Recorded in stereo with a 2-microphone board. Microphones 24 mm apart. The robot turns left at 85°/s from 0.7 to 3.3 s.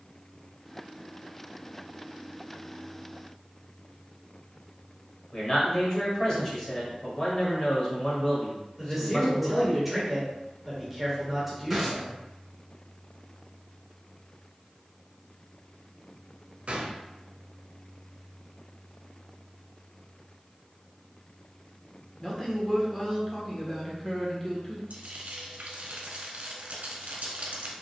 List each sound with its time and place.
5.3 s a man speaking: 30° left (ahead or behind), 1.8 m
8.8 s a man speaking: 10° right (ahead or behind), 1.5 m
11.7 s a gunshot: centre (ahead or behind), 1.6 m
16.7 s a gunshot: 70° right (ahead or behind), 0.7 m
22.2 s a man speaking: 15° left (ahead or behind), 1.1 m
24.9 s frying: 80° right, 1.1 m